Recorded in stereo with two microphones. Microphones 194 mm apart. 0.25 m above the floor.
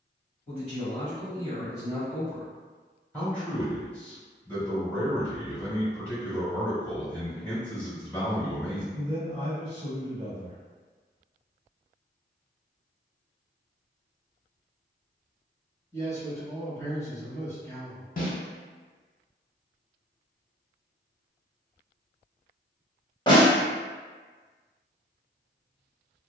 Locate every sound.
0.5 s a man speaking: 35° left (ahead or behind), 1.7 m; by 2.5 s 10° left (ahead or behind), 2 m
3.1 s a man speaking: 10° left (ahead or behind), 1.2 m
8.9 s a man speaking: 30° right (ahead or behind), 1.1 m
15.9 s a man speaking: 15° left (ahead or behind), 1.0 m
18.2 s a snare drum: 45° left (ahead or behind), 0.8 m
23.3 s a snare drum: 25° left (ahead or behind), 1.1 m